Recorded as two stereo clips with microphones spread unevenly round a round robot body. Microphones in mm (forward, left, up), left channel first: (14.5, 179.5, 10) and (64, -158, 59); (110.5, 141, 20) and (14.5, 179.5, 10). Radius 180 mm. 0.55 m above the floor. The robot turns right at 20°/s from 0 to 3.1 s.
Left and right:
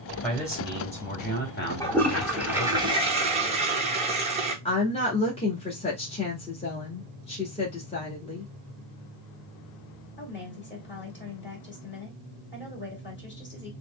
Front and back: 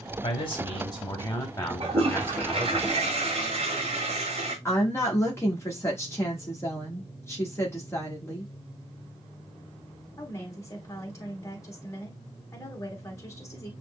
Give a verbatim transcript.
By this means, Morgiana found that her master loved her. "I'm not looking for such chances, Ellen," she said decidedly. "Oh, Mamsie," said Polly, turning back just a minute, "I know the way to Fletcher's just as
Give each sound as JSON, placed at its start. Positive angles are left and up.
{"t": 0.2, "sound": "a man speaking", "azimuth_deg": 15, "distance_m": 1.5}
{"t": 1.8, "sound": "a toilet flushing", "azimuth_deg": 175, "distance_m": 1.0}
{"t": 4.7, "sound": "a woman speaking", "azimuth_deg": 40, "distance_m": 1.4}
{"t": 10.2, "sound": "a woman speaking", "azimuth_deg": 45, "distance_m": 2.0}